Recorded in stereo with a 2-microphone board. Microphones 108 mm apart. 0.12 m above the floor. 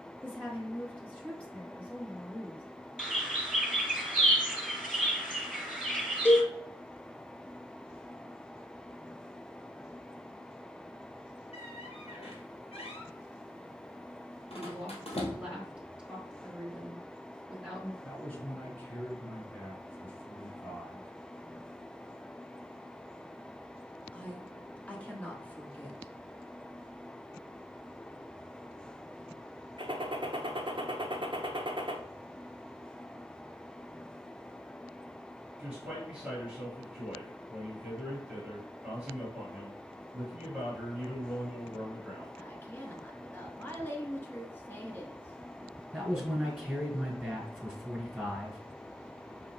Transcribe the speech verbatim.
His having moved his troops there was only a ruse. He walked, laughed, talked utterly, without... That was when I cured my back for forty-five. I, I cannot forget. She was quite beside herself with joy, running hither and thither, bouncing up on him, looking about her, and even rolling over on the ground. I can't, without violating the truth, say it is. That was when I carried my bat for forty-five.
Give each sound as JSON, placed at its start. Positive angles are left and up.
{"t": 0.2, "sound": "a woman speaking", "side_deg": 15, "distance_m": 2.0}
{"t": 3.0, "sound": "a bird", "side_deg": 0, "distance_m": 1.6}
{"t": 6.2, "sound": "a cowbell", "side_deg": 20, "distance_m": 1.3}
{"t": 11.5, "sound": "a squeak", "side_deg": 65, "distance_m": 1.3}
{"t": 14.6, "sound": "a woman speaking", "side_deg": -10, "distance_m": 1.7}
{"t": 18.0, "sound": "a man speaking", "side_deg": 15, "distance_m": 1.6}
{"t": 24.1, "sound": "a woman speaking", "side_deg": 15, "distance_m": 1.2}
{"t": 29.8, "sound": "a gunshot", "side_deg": -50, "distance_m": 0.6}
{"t": 35.6, "sound": "a man speaking", "side_deg": -5, "distance_m": 2.0}
{"t": 42.4, "sound": "a woman speaking", "side_deg": 20, "distance_m": 1.1}
{"t": 45.9, "sound": "a man speaking", "side_deg": -5, "distance_m": 1.7}